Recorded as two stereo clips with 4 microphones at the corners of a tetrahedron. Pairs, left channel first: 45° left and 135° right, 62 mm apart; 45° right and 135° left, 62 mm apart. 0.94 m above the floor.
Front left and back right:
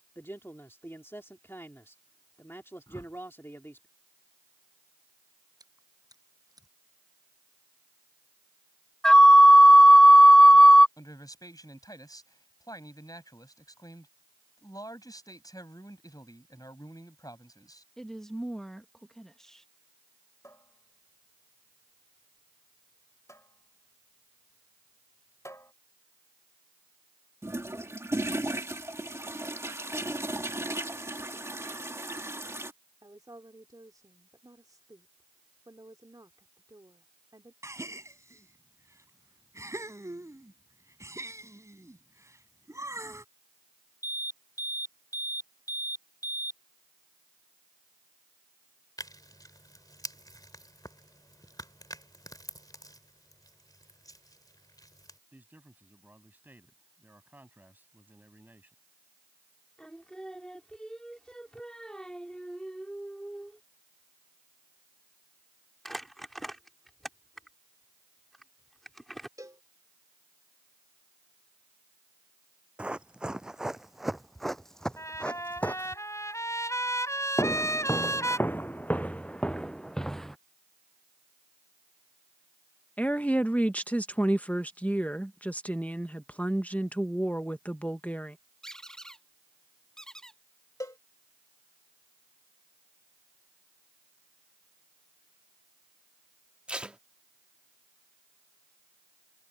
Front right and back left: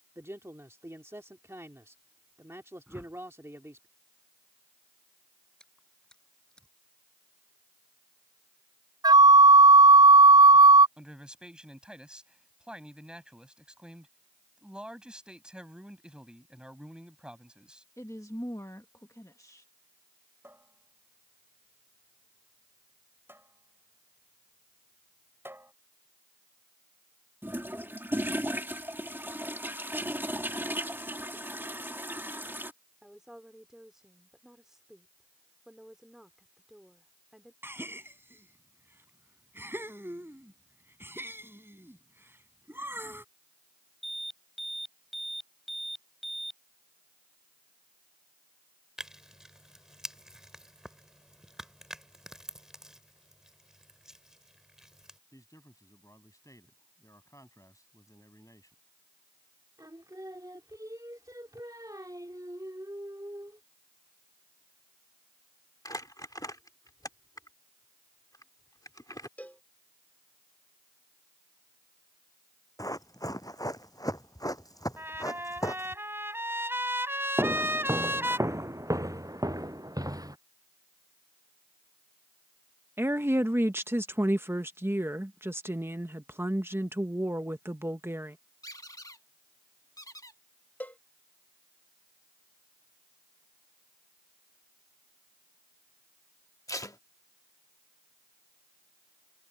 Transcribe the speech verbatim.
The gentleness, the incessant kindness, the matchless generosity of these people. Under Vespasian and Titus, Pliny the naturalist exclaimed, "Large estates have ruined Italy and are ruining the provinces." It is more coquettish. I was already dozing, but not asleep, when there was a knock at the door, and it... These differences are broadly stated. There are contrasts within every nation. I'm gonna be surprised. Ere he had reached his twenty-first year, Justinian had plunged into war with the Bulgarians.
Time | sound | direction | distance
0.1 | a man speaking | 95° left | ?
2.9 | a whoosh | 45° left | ?
5.6 | chewing | 125° right | ?
9.0 | a flute | 125° left | ?
11.0 | a man speaking | 60° left | ?
18.0 | a woman speaking | 35° right | ?
20.4 | a cupboard door | 85° left | ?
27.4 | a toilet flushing | 175° right | ?
33.0 | a woman speaking | 145° right | ?
37.6 | a gasp | 175° right | ?
44.0 | an alarm | 40° left | ?
49.0 | tearing paper | 55° left | ?
55.3 | a man speaking | 75° right | ?
59.8 | singing | 125° left | ?
65.8 | crumpling | 40° right | ?
69.4 | a cowbell | 110° right | ?
72.8 | running footsteps | 60° right | ?
75.0 | a trumpet | 85° left | ?
77.4 | footsteps | 85° left | ?
83.0 | a woman speaking | 105° left | ?
88.6 | a squeak | 35° right | ?
90.8 | a cowbell | 15° left | ?
96.7 | tape being pulled | 65° right | ?